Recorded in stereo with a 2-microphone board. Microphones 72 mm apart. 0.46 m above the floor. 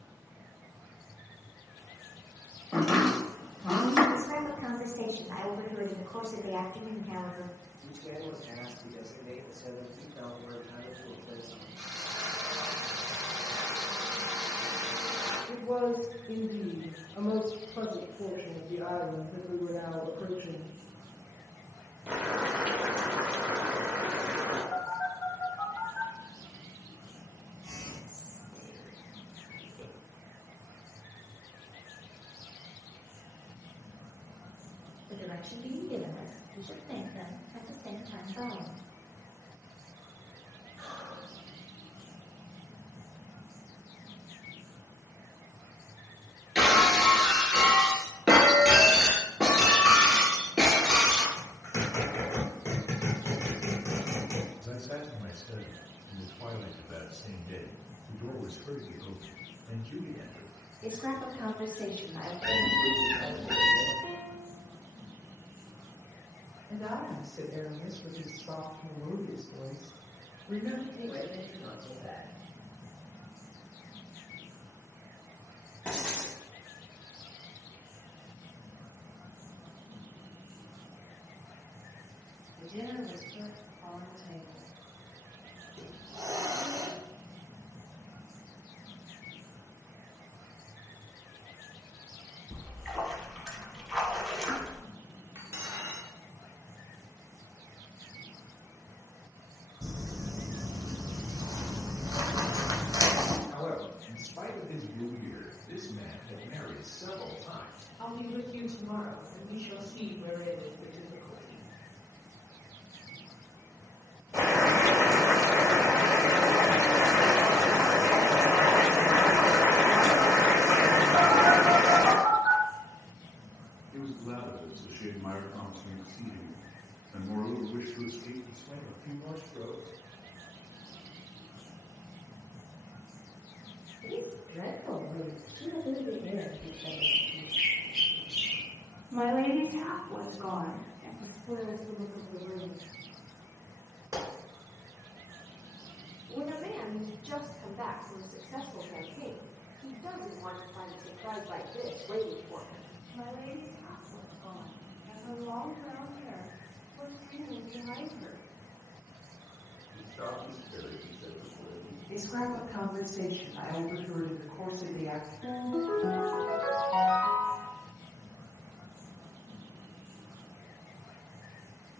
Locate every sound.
2.7 s chopping: 10° left (ahead or behind), 1.2 m
4.1 s a woman speaking: 35° right (ahead or behind), 0.8 m
7.8 s a man speaking: 15° right (ahead or behind), 1.4 m
11.8 s sawing: 10° right (ahead or behind), 1.2 m
15.5 s a woman speaking: 25° left (ahead or behind), 0.7 m
22.1 s boiling: 20° right (ahead or behind), 0.7 m
24.7 s a phone buzzing: 55° left (ahead or behind), 1.4 m
28.1 s whispering: 10° right (ahead or behind), 1.1 m
35.1 s a woman speaking: 15° right (ahead or behind), 1.5 m
40.8 s breathing: 5° left (ahead or behind), 1.0 m
46.5 s breaking glass: centre (ahead or behind), 0.9 m
51.4 s a zipper: 40° left (ahead or behind), 1.2 m
54.6 s a man speaking: 15° left (ahead or behind), 1.9 m
60.8 s a woman speaking: 20° right (ahead or behind), 0.8 m
62.4 s a scream: 10° right (ahead or behind), 1.0 m
64.0 s a piano: 30° right (ahead or behind), 0.5 m
66.7 s a woman speaking: 10° right (ahead or behind), 1.7 m
70.9 s a man speaking: 25° left (ahead or behind), 1.1 m
75.8 s writing: 10° left (ahead or behind), 0.8 m
82.6 s a woman speaking: 35° right (ahead or behind), 0.9 m
85.8 s a hiss: 50° right (ahead or behind), 0.6 m
92.5 s a splash: centre (ahead or behind), 0.8 m
95.3 s cutlery clinking: 35° right (ahead or behind), 0.7 m
99.8 s crumpling: 55° right (ahead or behind), 0.8 m
103.5 s a man speaking: 35° left (ahead or behind), 0.8 m
108.0 s a woman speaking: 50° left (ahead or behind), 1.1 m
114.3 s boiling: 10° right (ahead or behind), 1.9 m
121.1 s a phone buzzing: 10° right (ahead or behind), 1.3 m
123.9 s a man speaking: 20° left (ahead or behind), 0.8 m
128.4 s a man speaking: 10° right (ahead or behind), 1.7 m
134.0 s a woman speaking: 30° left (ahead or behind), 1.0 m
136.6 s a bird: centre (ahead or behind), 0.9 m
139.1 s a woman speaking: 20° right (ahead or behind), 0.8 m
141.2 s a woman speaking: 20° right (ahead or behind), 1.2 m
144.1 s a gunshot: 40° right (ahead or behind), 0.7 m
146.3 s a woman speaking: 15° right (ahead or behind), 0.8 m
153.1 s a woman speaking: 30° left (ahead or behind), 1.3 m
159.9 s a man speaking: 40° left (ahead or behind), 1.5 m
162.1 s a woman speaking: 30° left (ahead or behind), 1.5 m
165.4 s a ringtone: 10° right (ahead or behind), 1.4 m